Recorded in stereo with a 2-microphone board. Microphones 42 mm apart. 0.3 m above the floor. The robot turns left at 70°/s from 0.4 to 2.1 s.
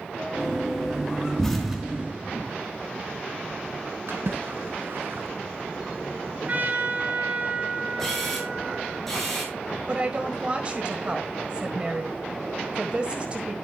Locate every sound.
1.4 s an explosion: 15° left (ahead or behind), 3.5 m; by 2.5 s 30° right (ahead or behind), 3.5 m
4.1 s a splash: 65° right (ahead or behind), 2 m
6.5 s a trumpet: 40° right (ahead or behind), 3 m
8.0 s a camera shutter: 5° left (ahead or behind), 6 m
9.9 s a woman speaking: 25° right (ahead or behind), 1.6 m